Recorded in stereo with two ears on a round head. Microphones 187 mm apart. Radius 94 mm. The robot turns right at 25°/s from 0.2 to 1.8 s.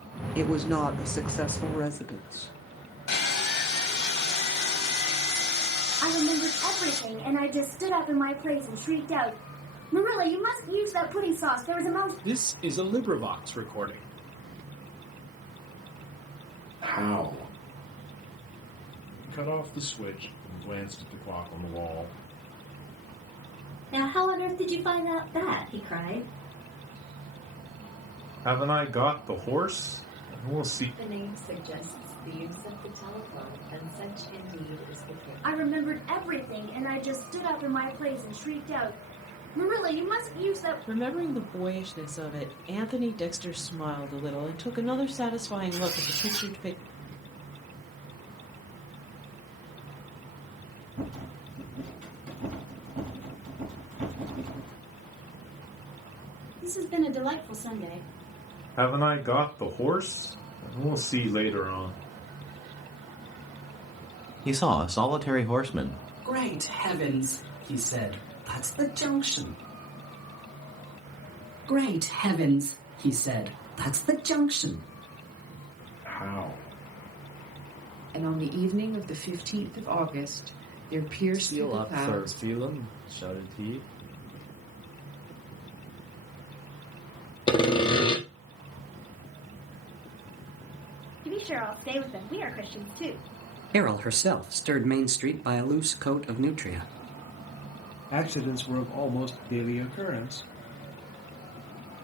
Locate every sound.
0.3 s a woman speaking: 15° right, 0.5 m; by 2.5 s 20° left, 0.5 m
3.1 s sawing: 55° left (ahead or behind), 1.5 m
6.0 s a woman speaking: 10° right (ahead or behind), 1.3 m
12.2 s a man speaking: 20° right (ahead or behind), 0.6 m
16.8 s a man speaking: 25° right (ahead or behind), 1.4 m
19.2 s a man speaking: 25° left (ahead or behind), 0.9 m
23.9 s a woman speaking: 10° right (ahead or behind), 2 m
28.4 s a man speaking: 15° right (ahead or behind), 0.9 m
31.0 s a woman speaking: 40° right (ahead or behind), 2.5 m
35.4 s a woman speaking: 65° right (ahead or behind), 1.3 m
40.9 s a woman speaking: centre (ahead or behind), 0.9 m
45.7 s a squeak: 80° right, 2.5 m
51.0 s a rattle: 35° right (ahead or behind), 2.5 m
56.6 s a woman speaking: 30° right (ahead or behind), 1.6 m
58.8 s a man speaking: 15° left (ahead or behind), 0.8 m
64.5 s a man speaking: centre (ahead or behind), 0.6 m
66.2 s a man speaking: 70° right (ahead or behind), 2.5 m
71.7 s a man speaking: 50° right (ahead or behind), 1.2 m
76.0 s a man speaking: 10° left (ahead or behind), 1.3 m
78.1 s a woman speaking: 40° right (ahead or behind), 1.1 m
81.3 s a man speaking: 20° right (ahead or behind), 0.6 m
87.5 s sawing: 20° left (ahead or behind), 0.7 m
91.2 s a woman speaking: 5° right (ahead or behind), 1.2 m
93.7 s a man speaking: 50° right (ahead or behind), 0.6 m
98.1 s a man speaking: 30° left (ahead or behind), 0.8 m